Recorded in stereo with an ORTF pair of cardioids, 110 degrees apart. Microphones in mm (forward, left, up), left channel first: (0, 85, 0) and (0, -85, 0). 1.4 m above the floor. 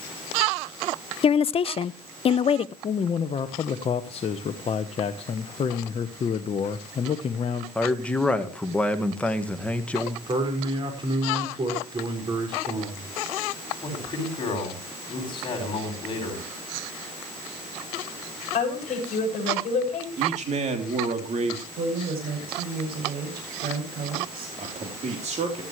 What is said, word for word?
You're in the station, in the waiting... Only one of our public officers, replied Jackson, hurrying her through a door and looking round. Served you right for blabbing things that ain't your... Starting the afternoon on foot, going very slowly. What a pretty girl, Ruth said a moment later. I will take you at the regular pace. Each man wore a grave. William was nineteen years of age, brown pellets. A complete circuit.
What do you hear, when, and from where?
1.2 s a woman speaking: 35° left, 0.6 m
2.8 s a man speaking: 35° left, 1.1 m
7.8 s a man speaking: 10° left, 1.8 m
10.3 s a man speaking: 30° right, 5.5 m
13.8 s a man speaking: 30° left, 8 m
18.5 s a woman speaking: 45° left, 7.5 m
20.2 s a man speaking: 40° right, 3.5 m
21.8 s a woman speaking: 65° right, 8.5 m
24.6 s a man speaking: 40° right, 4 m